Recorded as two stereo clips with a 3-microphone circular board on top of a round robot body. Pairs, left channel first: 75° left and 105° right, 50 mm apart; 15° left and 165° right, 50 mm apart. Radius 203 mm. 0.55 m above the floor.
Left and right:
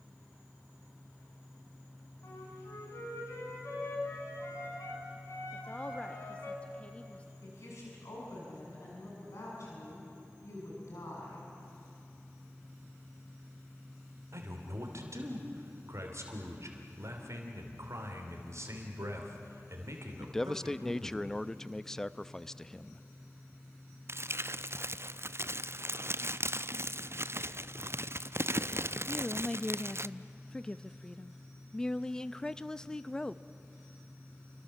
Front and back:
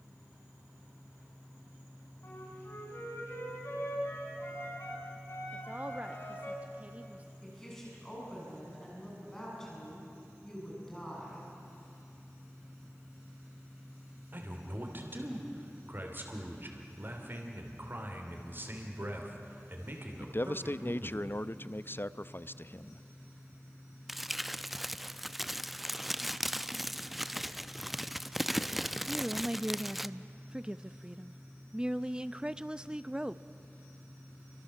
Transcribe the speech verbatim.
It's all right, he said to Katie. If you should open them and look about you, you would die. I don't know what to do, cried Scrooge, laughing and crying in the same breath, and making a devastate nature in order to make sacrifice to him. You, my dear Danton, forgive the freedom. Merely incredulously grope.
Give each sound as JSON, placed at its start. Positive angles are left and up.
{"t": 2.2, "sound": "a flute", "azimuth_deg": 50, "distance_m": 5.0}
{"t": 5.5, "sound": "a woman speaking", "azimuth_deg": 135, "distance_m": 1.3}
{"t": 7.4, "sound": "a woman speaking", "azimuth_deg": 95, "distance_m": 7.0}
{"t": 14.3, "sound": "a man speaking", "azimuth_deg": -120, "distance_m": 3.0}
{"t": 20.2, "sound": "a man speaking", "azimuth_deg": -5, "distance_m": 0.8}
{"t": 24.1, "sound": "crumpling", "azimuth_deg": -80, "distance_m": 0.7}
{"t": 29.1, "sound": "a woman speaking", "azimuth_deg": 135, "distance_m": 0.9}